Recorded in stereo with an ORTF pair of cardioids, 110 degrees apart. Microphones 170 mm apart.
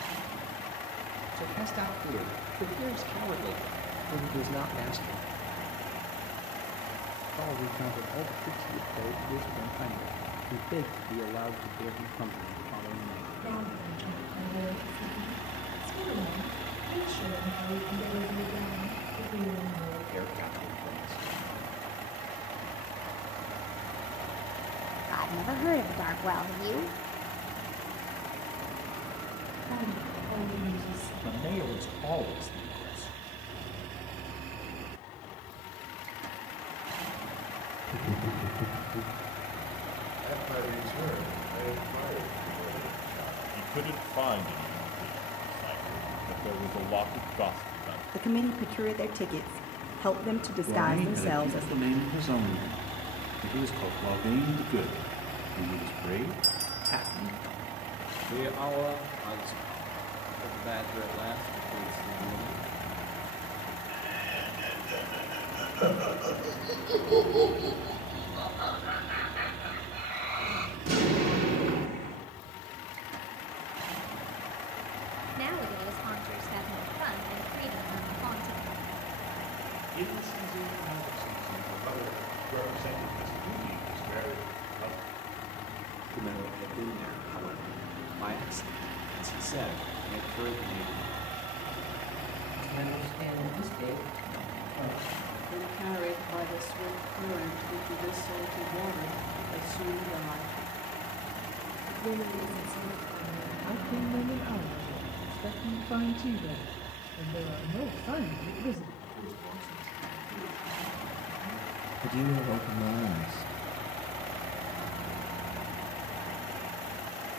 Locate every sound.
1.4 s a man speaking: 55° right, 2 m; by 5.3 s 30° left, 0.8 m
7.3 s a man speaking: 45° left, 0.5 m
13.4 s a woman speaking: 50° right, 3 m
20.1 s a man speaking: 50° right, 1.6 m
25.1 s a woman speaking: 20° left, 0.6 m
29.7 s a woman speaking: 70° right, 3 m
31.2 s a man speaking: 15° left, 1.7 m
37.9 s laughter: 25° left, 0.7 m
40.2 s a man speaking: 65° right, 2.5 m
43.5 s a man speaking: 45° left, 0.8 m
48.1 s a woman speaking: 10° left, 0.6 m
50.7 s a man speaking: 70° right, 1.6 m
56.4 s a doorbell: 70° right, 3.5 m
58.3 s a man speaking: 10° right, 1.3 m
63.9 s laughter: 70° right, 4 m
70.8 s an explosion: 60° right, 3 m
75.4 s a woman speaking: 65° right, 0.9 m
80.0 s a man speaking: 70° right, 2.5 m
86.1 s a man speaking: 15° right, 1.5 m
92.5 s a man speaking: 70° right, 4.5 m
95.5 s a woman speaking: 10° right, 1.2 m
101.9 s a woman speaking: 25° right, 1.5 m
103.6 s a woman speaking: 25° right, 1.2 m
109.0 s a man speaking: 70° right, 4.5 m
112.0 s a man speaking: 50° left, 0.9 m